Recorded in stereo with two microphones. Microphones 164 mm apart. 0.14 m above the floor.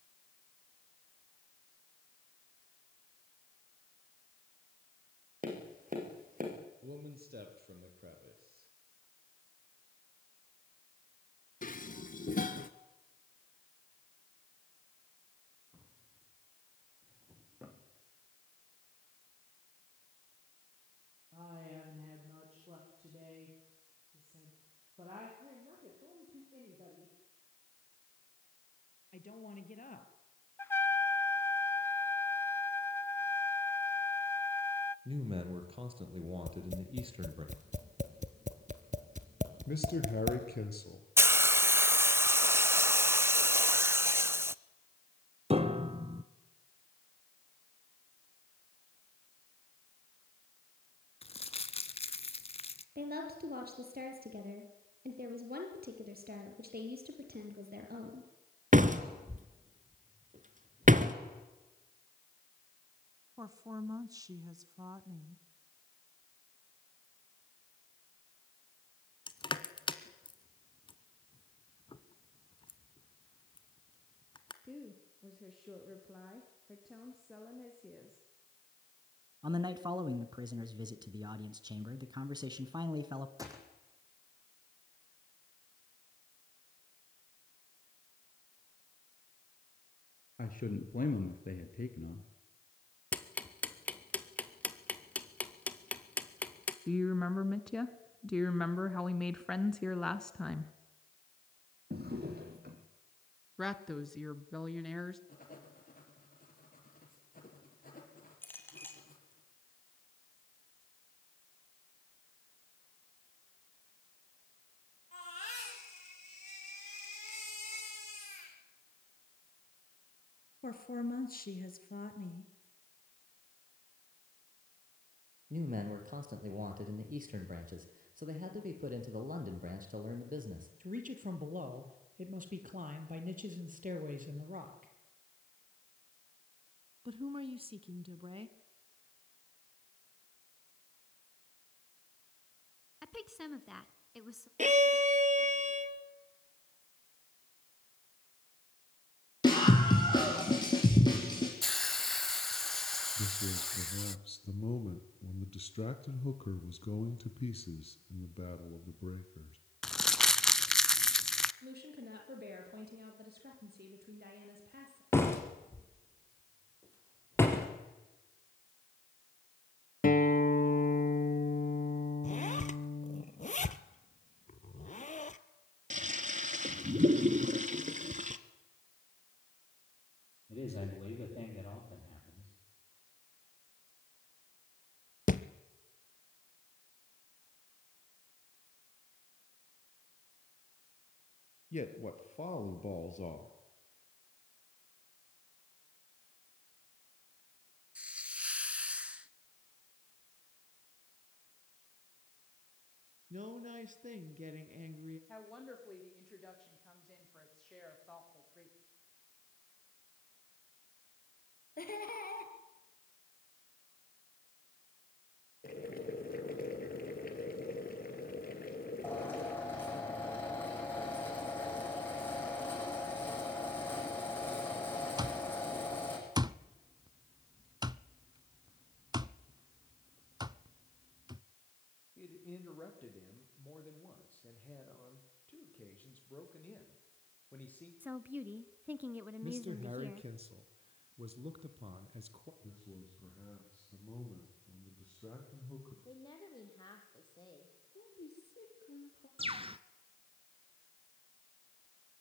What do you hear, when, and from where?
5.4 s tapping: 55° right (ahead or behind), 8.5 m
6.8 s a man speaking: 70° right (ahead or behind), 3.5 m
11.6 s dishes clattering: 55° left (ahead or behind), 1.4 m
15.7 s a drawer: 10° right (ahead or behind), 5.5 m
21.3 s a woman speaking: 35° right (ahead or behind), 7.5 m
25.4 s a man speaking: 40° right (ahead or behind), 7.5 m
29.1 s a woman speaking: 55° left (ahead or behind), 3 m
30.6 s a trumpet: 15° left (ahead or behind), 0.6 m
35.0 s a man speaking: 35° right (ahead or behind), 3.5 m
36.5 s tapping: 50° right (ahead or behind), 1.4 m
39.7 s a man speaking: 75° left (ahead or behind), 3.5 m
41.2 s a hiss: 15° right (ahead or behind), 0.6 m
45.5 s a piano: 35° right (ahead or behind), 1.3 m
51.2 s crumpling: 35° left (ahead or behind), 1.0 m
53.0 s a woman speaking: 70° right (ahead or behind), 4.5 m
58.7 s a door slam: 50° right (ahead or behind), 1.7 m
63.4 s a woman speaking: 20° right (ahead or behind), 1.2 m
69.3 s crushing: 30° left (ahead or behind), 1.5 m
74.6 s a woman speaking: centre (ahead or behind), 3 m
79.4 s a man speaking: 25° right (ahead or behind), 1.7 m
83.4 s a gunshot: 20° right (ahead or behind), 4.5 m
90.4 s a man speaking: 55° left (ahead or behind), 2.5 m
93.1 s ticking: 10° left (ahead or behind), 1.4 m
96.9 s a woman speaking: 5° left (ahead or behind), 1.2 m
101.9 s a drawer: 75° right (ahead or behind), 3.5 m
103.6 s a woman speaking: centre (ahead or behind), 1.7 m
105.3 s writing: 55° left (ahead or behind), 6 m
108.4 s a clink: 10° left (ahead or behind), 3 m
115.1 s a baby crying: 45° left (ahead or behind), 8 m
120.6 s a woman speaking: 60° left (ahead or behind), 3 m
125.5 s a man speaking: 55° right (ahead or behind), 4.5 m
130.8 s a man speaking: 55° right (ahead or behind), 4 m
137.1 s a woman speaking: 35° right (ahead or behind), 1.2 m
143.0 s a woman speaking: centre (ahead or behind), 1.5 m
144.6 s a violin: 45° right (ahead or behind), 1.4 m
149.4 s a scream: 25° left (ahead or behind), 3 m
151.6 s a hiss: centre (ahead or behind), 0.7 m
153.2 s a man speaking: 40° left (ahead or behind), 2.0 m
159.8 s crumpling: 5° left (ahead or behind), 0.7 m
161.6 s a woman speaking: 75° right (ahead or behind), 6 m
165.1 s a door slam: 15° left (ahead or behind), 4.5 m
170.0 s a guitar: 55° left (ahead or behind), 1.5 m
172.2 s a zipper: 50° left (ahead or behind), 1.1 m
175.9 s a toilet flushing: 50° right (ahead or behind), 1.3 m
180.5 s a man speaking: 35° left (ahead or behind), 7.5 m
185.3 s a thud: 55° left (ahead or behind), 1.1 m
191.7 s a man speaking: 45° left (ahead or behind), 2.5 m
197.9 s a hiss: 10° right (ahead or behind), 0.7 m
203.3 s a woman speaking: 50° right (ahead or behind), 2.5 m
205.3 s a woman speaking: 5° left (ahead or behind), 7.5 m
211.8 s laughter: 60° left (ahead or behind), 4 m
215.6 s boiling: 65° left (ahead or behind), 3.5 m
219.0 s a drill: 10° left (ahead or behind), 9 m
225.2 s an alarm clock: 25° right (ahead or behind), 0.5 m
232.2 s a man speaking: 10° left (ahead or behind), 5.5 m
238.0 s a woman speaking: 10° right (ahead or behind), 1.1 m
239.4 s a man speaking: 35° right (ahead or behind), 2 m
242.6 s a man speaking: 10° left (ahead or behind), 6.5 m
246.1 s a woman speaking: 25° left (ahead or behind), 6.5 m
247.9 s a woman speaking: 75° left (ahead or behind), 6.5 m
249.4 s a bird: 35° right (ahead or behind), 1.0 m